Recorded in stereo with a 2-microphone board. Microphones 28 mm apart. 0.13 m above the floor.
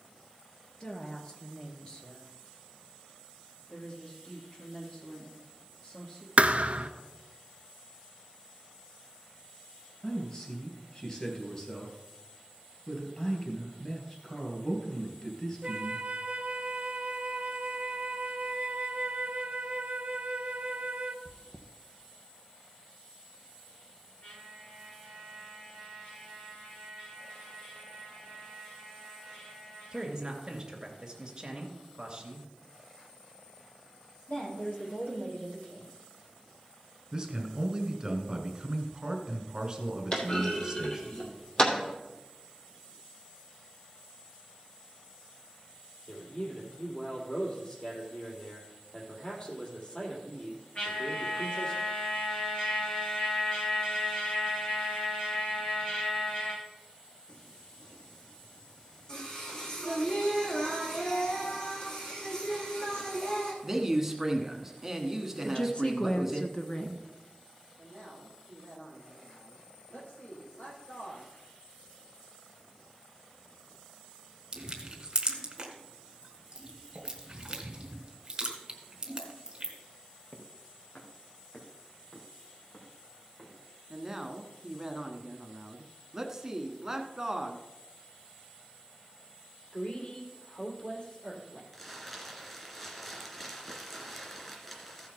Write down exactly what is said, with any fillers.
Dare I ask your name, monsieur? There is this deep, tremendous wind. Some secret. I will see, she said to herself, whether I cannot match Karl Wolkenlicht at this game. Carrie has not finished her breakfast, Miss Channing, quoth she. Then there is the golden lady of the king. This can only be done by becoming part and parcel of its manifestation. There were even a few wild roses scattered here and there, and perhaps it was the sight of Eve that gave the princess. They used spring guns, and used to have the spring guns in the ring. And now, who had on it? Let's see, last dog. And now, he read on again aloud. Let's see, left dog. Greedy, hopeless earthling.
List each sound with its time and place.
0.8 s a woman speaking: 30° left (ahead or behind), 2.5 m
3.7 s a woman speaking: 45° left (ahead or behind), 2.5 m
6.4 s a thud: 50° right (ahead or behind), 0.6 m
10.0 s a man speaking: 25° left (ahead or behind), 3 m
15.6 s a flute: 45° right (ahead or behind), 0.7 m
21.2 s chewing: 65° left (ahead or behind), 1.4 m
24.2 s a trumpet: 75° left (ahead or behind), 6.5 m
29.9 s a man speaking: 25° right (ahead or behind), 2 m
34.3 s a woman speaking: 65° left (ahead or behind), 6 m
37.1 s a man speaking: 25° right (ahead or behind), 1.5 m
40.1 s a clunk: 40° left (ahead or behind), 2.5 m
46.1 s a man speaking: 40° left (ahead or behind), 3.5 m
50.8 s a trumpet: 50° left (ahead or behind), 2 m
57.3 s singing: 30° left (ahead or behind), 3 m
63.6 s a man speaking: 15° right (ahead or behind), 1.2 m
65.4 s a woman speaking: 35° left (ahead or behind), 1.3 m
67.8 s a man speaking: 75° left (ahead or behind), 5 m
74.5 s crushing: 25° right (ahead or behind), 1.9 m
80.3 s footsteps: 65° left (ahead or behind), 2.5 m; by 83.5 s 90° left, 5 m
83.9 s a man speaking: 20° right (ahead or behind), 1.1 m
89.7 s a woman speaking: 40° left (ahead or behind), 3 m
91.7 s crumpling: 10° left (ahead or behind), 2.5 m